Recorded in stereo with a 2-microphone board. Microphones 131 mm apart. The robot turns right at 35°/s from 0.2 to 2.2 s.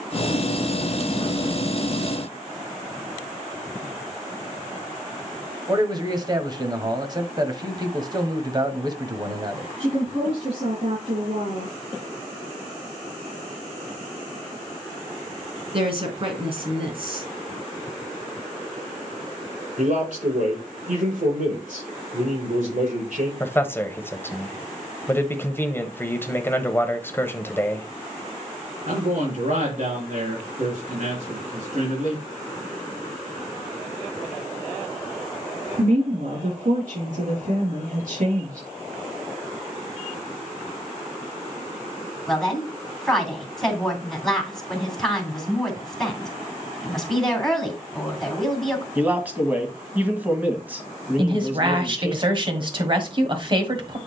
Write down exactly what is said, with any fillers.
Order was re-established in the hall, except that a few people still moved about and whispered to one another. She composed herself after a while. There is a brightness in this. We lapsed away, even for minutes, bringing those measured changes. Professor, he said to me, would it be convenient for you to make an underwater excursion today? I'm going to ride down there, Thurston answered constrainedly. Meanwhile, the fortunes of the family had changed. Well then, Friday, said Wharton at last, when his time was more than spent. You must be there early, or there will be a... He lapsed away, even for minutes. In his rash exertions to rescue a favorite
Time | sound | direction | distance
5.7 | a man speaking | 30° right (ahead or behind) | 1.1 m
9.8 | a woman speaking | 55° right (ahead or behind) | 4 m
15.7 | a woman speaking | 45° right (ahead or behind) | 3 m
19.8 | a man speaking | 75° right (ahead or behind) | 6 m
23.4 | a man speaking | 15° left (ahead or behind) | 1.0 m
28.9 | a man speaking | 70° right (ahead or behind) | 4 m
35.8 | a woman speaking | 75° right (ahead or behind) | 5.5 m
42.3 | a woman speaking | 5° left (ahead or behind) | 2.5 m
49.0 | a man speaking | 10° right (ahead or behind) | 1.7 m
51.2 | a woman speaking | 35° right (ahead or behind) | 1.6 m